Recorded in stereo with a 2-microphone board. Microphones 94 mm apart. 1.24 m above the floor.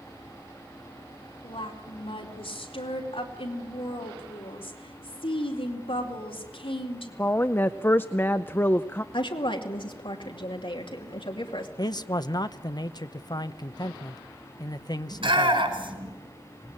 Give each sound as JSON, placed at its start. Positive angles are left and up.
{"t": 1.4, "sound": "a woman speaking", "side_deg": 75, "distance_m": 3.5}
{"t": 7.2, "sound": "a woman speaking", "side_deg": 20, "distance_m": 0.6}
{"t": 9.1, "sound": "a woman speaking", "side_deg": 60, "distance_m": 2.5}
{"t": 11.8, "sound": "a man speaking", "side_deg": 45, "distance_m": 0.9}
{"t": 15.1, "sound": "a shout", "side_deg": -65, "distance_m": 4.5}